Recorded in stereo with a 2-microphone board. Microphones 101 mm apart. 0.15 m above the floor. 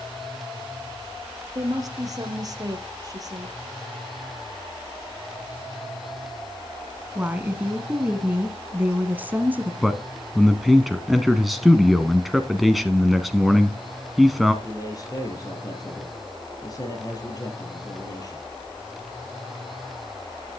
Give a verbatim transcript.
There must be some mistake, she said. Why, if you believe me, they were the sons of the... But when the painter entered his studio in trepidation the next morning, he found... He lays famous off that title. The Senate has rejected his nomination.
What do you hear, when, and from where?
1.6 s a woman speaking: 35° right (ahead or behind), 3.5 m
7.2 s a woman speaking: 15° right (ahead or behind), 1.5 m
9.8 s a man speaking: centre (ahead or behind), 1.0 m
14.6 s a man speaking: 35° left (ahead or behind), 3.5 m